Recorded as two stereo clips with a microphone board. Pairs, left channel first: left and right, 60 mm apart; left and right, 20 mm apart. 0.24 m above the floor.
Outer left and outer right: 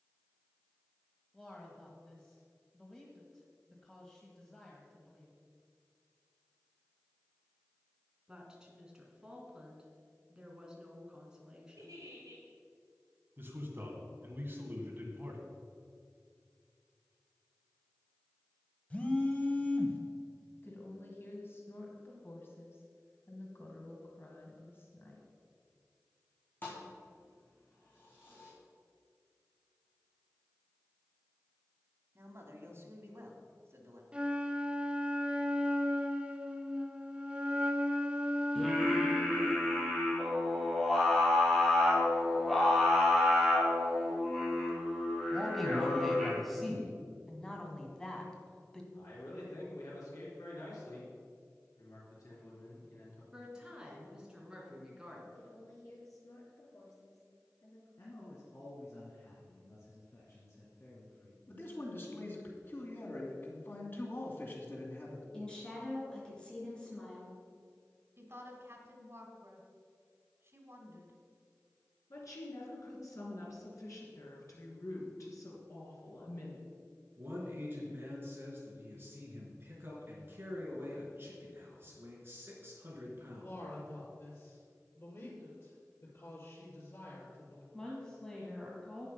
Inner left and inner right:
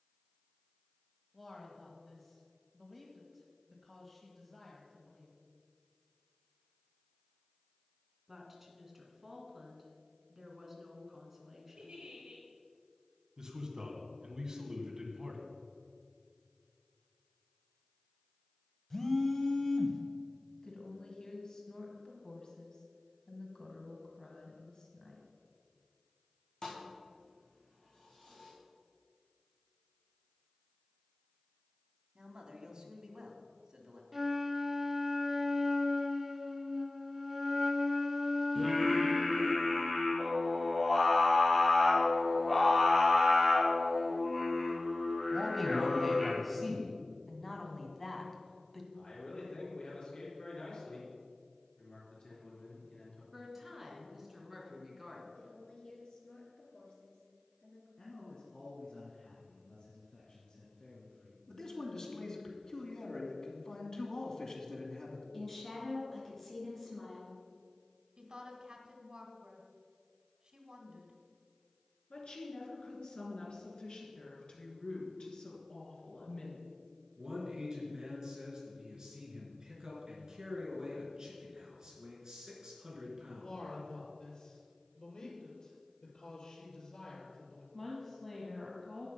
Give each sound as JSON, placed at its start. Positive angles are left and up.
{"t": 1.3, "sound": "a man speaking", "side_deg": 10, "distance_m": 1.6}
{"t": 8.3, "sound": "a woman speaking", "side_deg": -10, "distance_m": 2.5}
{"t": 11.8, "sound": "a giggle", "side_deg": -70, "distance_m": 3.5}
{"t": 13.4, "sound": "a man speaking", "side_deg": -35, "distance_m": 2.0}
{"t": 18.9, "sound": "a phone buzzing", "side_deg": 25, "distance_m": 1.3}
{"t": 20.6, "sound": "a woman speaking", "side_deg": 40, "distance_m": 2.0}
{"t": 26.6, "sound": "a thud", "side_deg": 35, "distance_m": 3.5}
{"t": 32.1, "sound": "a man speaking", "side_deg": -45, "distance_m": 2.0}
{"t": 34.1, "sound": "a flute", "side_deg": -15, "distance_m": 0.8}
{"t": 38.5, "sound": "singing", "side_deg": 5, "distance_m": 2.5}
{"t": 45.3, "sound": "a man speaking", "side_deg": 0, "distance_m": 2.0}
{"t": 47.3, "sound": "a woman speaking", "side_deg": 15, "distance_m": 2.0}
{"t": 48.9, "sound": "a man speaking", "side_deg": 70, "distance_m": 5.0}
{"t": 53.3, "sound": "a woman speaking", "side_deg": -10, "distance_m": 3.0}
{"t": 55.3, "sound": "a woman speaking", "side_deg": 70, "distance_m": 4.0}
{"t": 58.0, "sound": "a man speaking", "side_deg": 50, "distance_m": 2.5}
{"t": 61.5, "sound": "a man speaking", "side_deg": 40, "distance_m": 2.5}
{"t": 65.3, "sound": "a woman speaking", "side_deg": 15, "distance_m": 4.0}
{"t": 68.2, "sound": "a woman speaking", "side_deg": -45, "distance_m": 1.9}
{"t": 72.1, "sound": "a woman speaking", "side_deg": 65, "distance_m": 3.0}
{"t": 77.2, "sound": "a man speaking", "side_deg": -35, "distance_m": 4.0}
{"t": 83.4, "sound": "a man speaking", "side_deg": 55, "distance_m": 4.0}
{"t": 87.7, "sound": "a woman speaking", "side_deg": 15, "distance_m": 1.5}